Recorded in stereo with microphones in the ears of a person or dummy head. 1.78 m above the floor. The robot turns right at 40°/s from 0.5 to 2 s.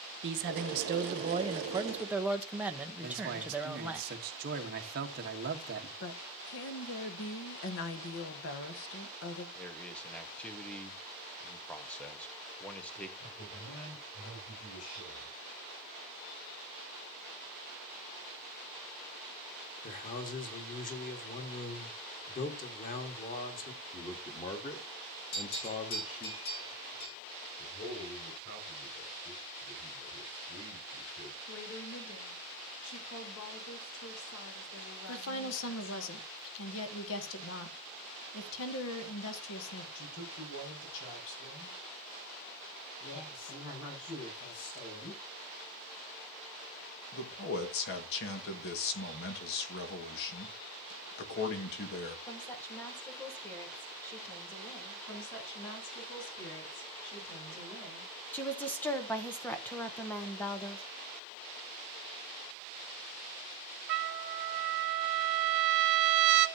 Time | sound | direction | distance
0.2 | a man speaking | 65° right | 1.1 m
3.0 | a man speaking | 50° right (ahead or behind) | 1.4 m
6.0 | a woman speaking | 65° left (ahead or behind) | 1.5 m
9.6 | a man speaking | 10° left (ahead or behind) | 1.3 m
13.2 | a man speaking | 60° left (ahead or behind) | 7.5 m
19.8 | a man speaking | 40° left (ahead or behind) | 2.0 m
23.9 | a man speaking | 30° left (ahead or behind) | 1.3 m
25.3 | a bell | 75° left (ahead or behind) | 10 m
27.6 | a man speaking | 45° left (ahead or behind) | 6.5 m
31.5 | a woman speaking | 80° left | 3.5 m
35.1 | a woman speaking | 75° left (ahead or behind) | 2 m
40.0 | a man speaking | 80° left | 6 m
43.0 | a woman speaking | 85° left | 7 m
47.1 | a man speaking | 60° left (ahead or behind) | 1.8 m
52.3 | a woman speaking | 10° left (ahead or behind) | 3.5 m
55.1 | a woman speaking | 75° left (ahead or behind) | 8.5 m
58.3 | a woman speaking | 10° left (ahead or behind) | 1.2 m
63.9 | a trumpet | 55° right (ahead or behind) | 1.6 m